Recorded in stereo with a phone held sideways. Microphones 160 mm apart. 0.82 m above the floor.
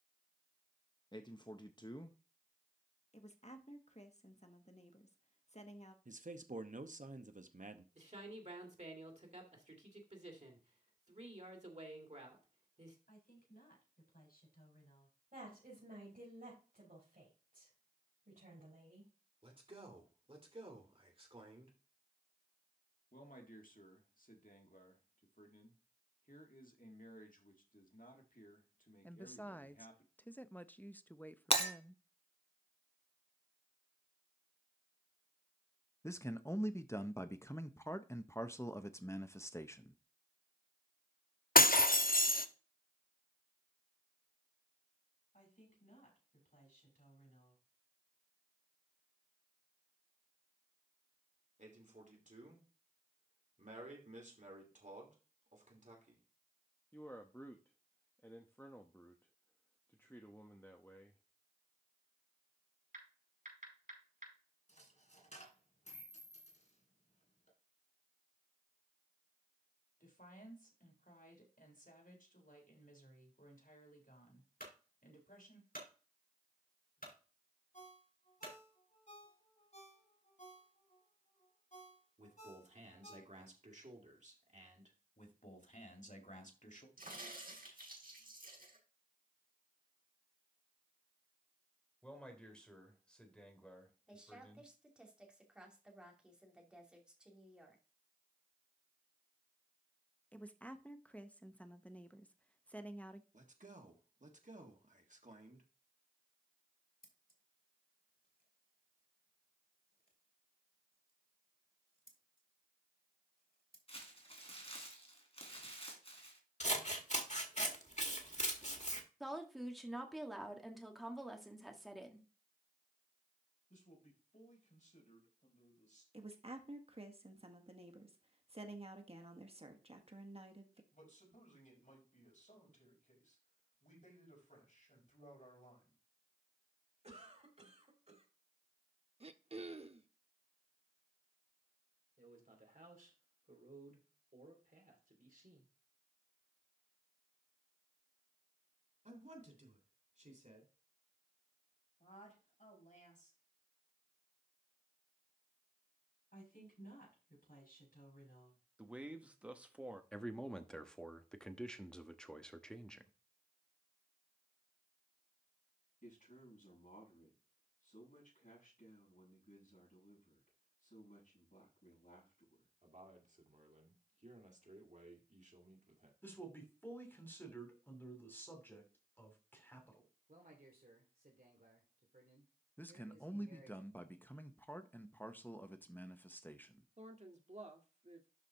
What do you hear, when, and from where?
1.1 s a man speaking: 30° left (ahead or behind), 0.6 m
3.1 s a woman speaking: 50° left (ahead or behind), 1.3 m
6.0 s a man speaking: 60° right (ahead or behind), 0.8 m
8.0 s a man speaking: 50° right (ahead or behind), 2.5 m
13.1 s a woman speaking: 80° left, 5 m
15.3 s a woman speaking: 65° right (ahead or behind), 4.5 m
19.4 s a man speaking: 40° right (ahead or behind), 2.5 m
23.1 s a man speaking: 70° left (ahead or behind), 1.8 m
29.0 s a woman speaking: 10° left (ahead or behind), 0.5 m
31.5 s breaking glass: 45° left (ahead or behind), 1.2 m
36.0 s a man speaking: 20° left (ahead or behind), 0.5 m
41.5 s breaking glass: 75° left (ahead or behind), 0.6 m
45.3 s a woman speaking: 65° left (ahead or behind), 6.5 m
51.6 s a man speaking: 60° right (ahead or behind), 3 m
56.9 s a man speaking: 15° left (ahead or behind), 0.9 m
62.9 s typing on a keyboard: 65° right (ahead or behind), 5 m
64.7 s a dropped coin: 55° left (ahead or behind), 3.5 m
70.0 s a woman speaking: 75° left (ahead or behind), 3.5 m
74.6 s a clunk: 85° left, 6 m
77.7 s a ringtone: 50° left (ahead or behind), 2 m
82.2 s a man speaking: 55° right (ahead or behind), 2.5 m
85.2 s a man speaking: 60° left (ahead or behind), 2 m
87.0 s a crack: 75° right (ahead or behind), 5.5 m
92.0 s a man speaking: 5° left (ahead or behind), 2.5 m
94.1 s a woman speaking: 5° right (ahead or behind), 2.5 m
100.3 s a woman speaking: 10° left (ahead or behind), 0.8 m
103.3 s a man speaking: 55° right (ahead or behind), 1.7 m
107.0 s scissors: 75° left (ahead or behind), 2.0 m
113.9 s crumpling: 40° left (ahead or behind), 3 m
116.6 s scissors: 55° left (ahead or behind), 1.6 m
119.2 s a woman speaking: centre (ahead or behind), 1.6 m
123.7 s a man speaking: 60° left (ahead or behind), 4 m
126.1 s a woman speaking: 40° right (ahead or behind), 1.5 m
130.9 s a man speaking: 60° left (ahead or behind), 6 m
137.0 s a cough: 45° right (ahead or behind), 2.5 m
139.2 s throat clearing: 45° right (ahead or behind), 0.7 m
142.2 s a man speaking: 65° right (ahead or behind), 3.5 m
149.1 s a man speaking: 55° right (ahead or behind), 3.5 m
152.0 s a woman speaking: 55° left (ahead or behind), 4.5 m
156.3 s a woman speaking: 75° left (ahead or behind), 5.5 m
158.8 s a man speaking: 10° right (ahead or behind), 1.1 m
160.1 s a man speaking: 5° left (ahead or behind), 1.0 m
166.0 s a man speaking: 65° left (ahead or behind), 5.5 m
172.8 s a man speaking: 55° right (ahead or behind), 2 m
176.2 s a man speaking: 15° left (ahead or behind), 3 m
180.3 s a man speaking: 80° right, 2 m
182.8 s a man speaking: 15° left (ahead or behind), 0.8 m
187.0 s a woman speaking: 50° right (ahead or behind), 1.5 m